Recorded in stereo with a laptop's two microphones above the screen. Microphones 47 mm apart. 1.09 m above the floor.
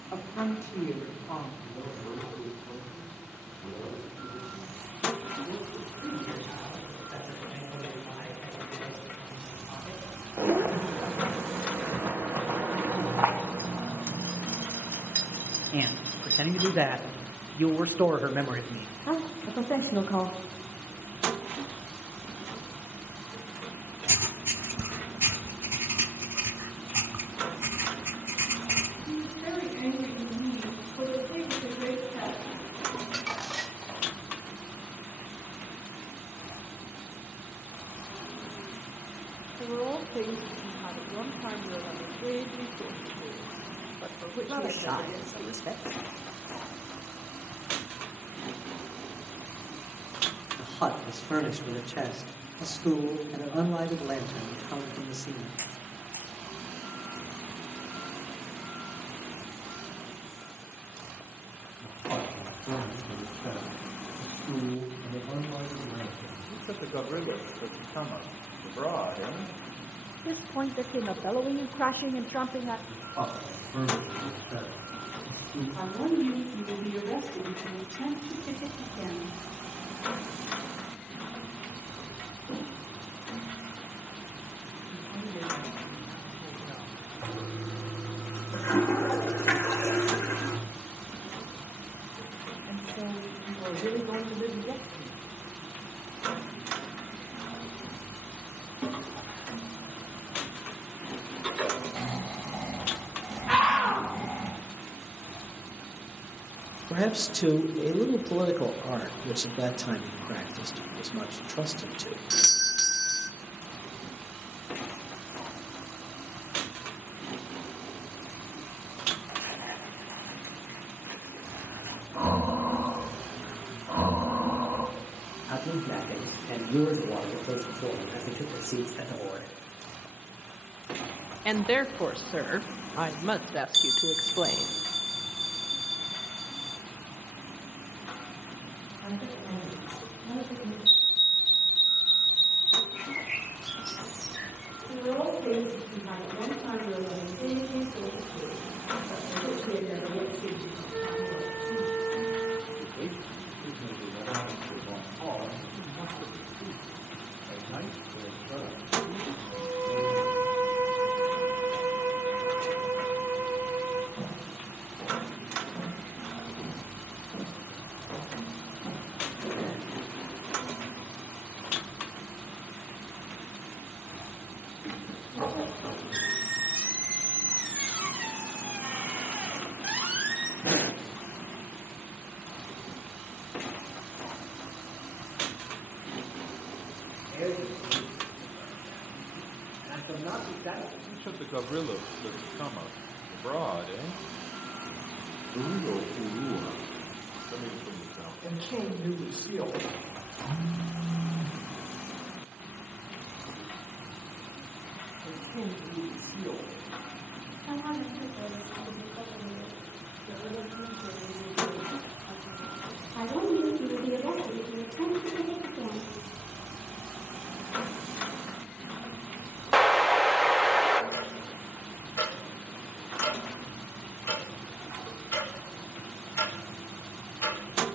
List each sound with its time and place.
0.1 s a woman speaking: 70° left (ahead or behind), 2.5 m
1.6 s a man speaking: 45° left (ahead or behind), 6 m
6.0 s a man speaking: 30° left (ahead or behind), 6.5 m
10.4 s a zipper: 50° right (ahead or behind), 1.0 m
15.7 s a man speaking: 45° right (ahead or behind), 0.8 m
19.1 s a woman speaking: 65° left (ahead or behind), 1.1 m
24.1 s writing: 55° right (ahead or behind), 1.0 m
29.1 s a woman speaking: 45° left (ahead or behind), 8.5 m
32.9 s crumpling: 5° right (ahead or behind), 0.9 m
39.6 s a woman speaking: 25° left (ahead or behind), 1.1 m
44.5 s a man speaking: 75° right (ahead or behind), 1.3 m
50.6 s a man speaking: 15° left (ahead or behind), 2 m
55.6 s a camera shutter: 50° right (ahead or behind), 2.5 m
61.8 s a man speaking: 50° left (ahead or behind), 2.5 m
66.5 s a man speaking: 70° left (ahead or behind), 1.3 m
70.2 s a woman speaking: 35° left (ahead or behind), 0.5 m
72.9 s a man speaking: 65° right (ahead or behind), 3.5 m
75.8 s a woman speaking: 25° left (ahead or behind), 3 m
82.5 s a whoosh: 30° left (ahead or behind), 0.9 m
84.9 s a man speaking: 70° right (ahead or behind), 1.7 m
87.2 s a toilet flushing: 80° left, 4 m
92.7 s a woman speaking: 55° right (ahead or behind), 1.6 m
98.8 s a toilet flushing: 25° right (ahead or behind), 1.9 m
101.9 s snoring: 5° left (ahead or behind), 4.5 m
103.5 s a scream: 20° right (ahead or behind), 1.8 m
106.9 s a man speaking: 15° left (ahead or behind), 1.1 m
112.3 s a doorbell: 15° right (ahead or behind), 1.1 m
119.3 s tearing paper: 65° right (ahead or behind), 3.5 m
121.5 s breathing: 55° right (ahead or behind), 2.0 m
125.5 s a man speaking: 65° left (ahead or behind), 1.1 m
131.4 s a woman speaking: 20° left (ahead or behind), 0.5 m
133.7 s a bell: 5° right (ahead or behind), 0.8 m
139.0 s a woman speaking: 5° left (ahead or behind), 7 m
140.8 s a fire alarm: 20° left (ahead or behind), 3.5 m
142.9 s a bird: 10° left (ahead or behind), 1.2 m
144.9 s a woman speaking: 25° left (ahead or behind), 7.5 m
150.9 s a flute: 10° right (ahead or behind), 8 m
152.7 s a man speaking: 50° right (ahead or behind), 3.5 m
159.4 s a violin: 85° right, 1.2 m
164.2 s footsteps: 10° left (ahead or behind), 4.5 m; by 169.7 s 35° left (ahead or behind), 7.5 m
169.3 s a drawer: 60° left (ahead or behind), 5.5 m
174.8 s a squeak: 30° right (ahead or behind), 1.4 m
180.6 s breathing: 35° left (ahead or behind), 0.8 m
187.3 s a man speaking: 70° right (ahead or behind), 1.9 m
191.1 s a man speaking: 25° left (ahead or behind), 0.8 m
195.5 s a man speaking: 45° right (ahead or behind), 1.3 m
198.4 s a woman speaking: 25° right (ahead or behind), 4 m
200.4 s a phone buzzing: 65° right (ahead or behind), 1.5 m
205.2 s a woman speaking: 75° right (ahead or behind), 2 m
207.6 s a woman speaking: 55° right (ahead or behind), 5 m
210.3 s a woman speaking: 80° right, 3.5 m
213.2 s a woman speaking: 20° left (ahead or behind), 2.5 m
219.7 s an explosion: 10° right (ahead or behind), 1.3 m
221.1 s ticking: 60° left (ahead or behind), 1.9 m